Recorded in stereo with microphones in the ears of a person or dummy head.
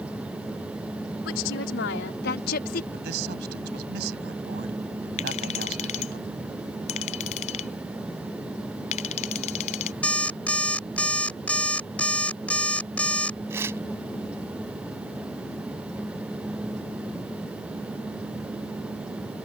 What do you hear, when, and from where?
1.2 s a woman speaking: 75° left (ahead or behind); by 2.8 s 50° left (ahead or behind)
2.9 s a man speaking: 60° right (ahead or behind)
5.2 s a clink: 40° left (ahead or behind)
10.0 s an alarm clock: 5° left (ahead or behind)
13.5 s tearing paper: 15° right (ahead or behind)